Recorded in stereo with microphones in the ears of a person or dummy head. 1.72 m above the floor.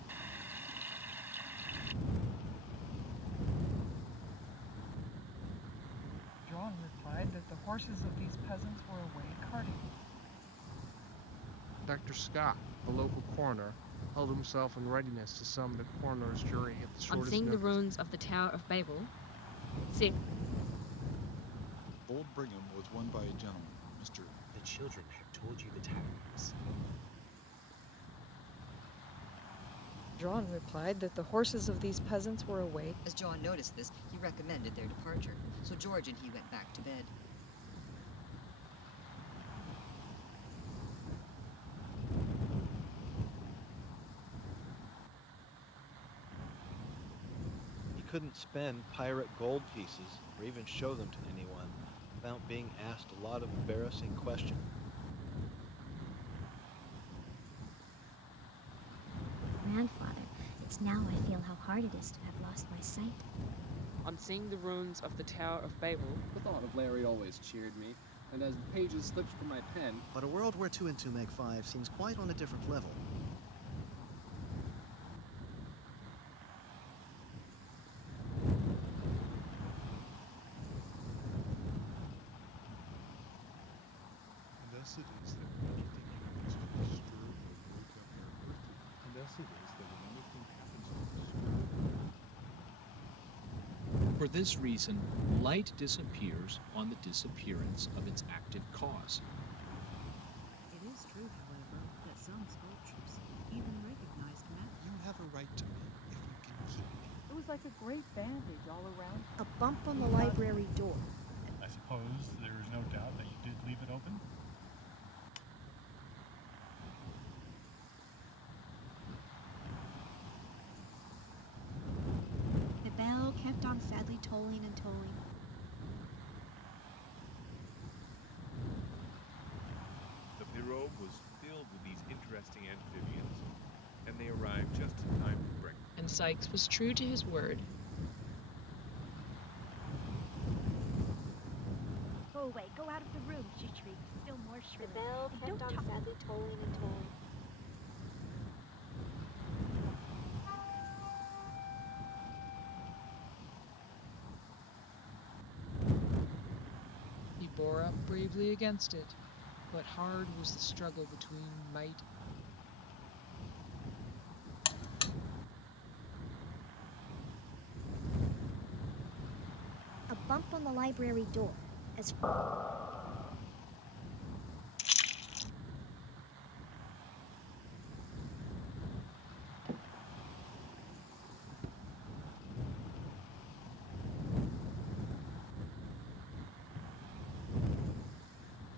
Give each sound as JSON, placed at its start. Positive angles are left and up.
{"t": 0.1, "sound": "a running tap", "side_deg": -10}
{"t": 6.5, "sound": "a woman speaking", "side_deg": 15}
{"t": 11.9, "sound": "a man speaking", "side_deg": -60}
{"t": 17.1, "sound": "a woman speaking", "side_deg": 65}
{"t": 22.1, "sound": "a man speaking", "side_deg": 70}
{"t": 24.5, "sound": "a woman speaking", "side_deg": -45}
{"t": 30.2, "sound": "a woman speaking", "side_deg": 5}
{"t": 33.0, "sound": "a woman speaking", "side_deg": 75}
{"t": 48.0, "sound": "a man speaking", "side_deg": 0}
{"t": 59.6, "sound": "a woman speaking", "side_deg": -65}
{"t": 64.0, "sound": "a woman speaking", "side_deg": -20}
{"t": 66.3, "sound": "a man speaking", "side_deg": -60}
{"t": 70.1, "sound": "a man speaking", "side_deg": -80}
{"t": 84.6, "sound": "a man speaking", "side_deg": -90}
{"t": 89.0, "sound": "a man speaking", "side_deg": 20}
{"t": 94.2, "sound": "a man speaking", "side_deg": -55}
{"t": 100.7, "sound": "a woman speaking", "side_deg": -35}
{"t": 104.8, "sound": "a man speaking", "side_deg": -80}
{"t": 107.3, "sound": "a woman speaking", "side_deg": 25}
{"t": 109.4, "sound": "a woman speaking", "side_deg": -45}
{"t": 111.6, "sound": "a man speaking", "side_deg": -35}
{"t": 115.4, "sound": "a ringtone", "side_deg": 40}
{"t": 122.8, "sound": "a woman speaking", "side_deg": -90}
{"t": 130.4, "sound": "a man speaking", "side_deg": 50}
{"t": 136.0, "sound": "a woman speaking", "side_deg": 55}
{"t": 142.3, "sound": "a woman speaking", "side_deg": -5}
{"t": 144.8, "sound": "a woman speaking", "side_deg": 25}
{"t": 150.4, "sound": "a flute", "side_deg": 60}
{"t": 157.4, "sound": "a woman speaking", "side_deg": 65}
{"t": 164.7, "sound": "a buzzer", "side_deg": 30}
{"t": 170.1, "sound": "a woman speaking", "side_deg": -40}
{"t": 172.2, "sound": "an explosion", "side_deg": 10}
{"t": 174.8, "sound": "a splash", "side_deg": 30}
{"t": 179.7, "sound": "a drawer", "side_deg": -20}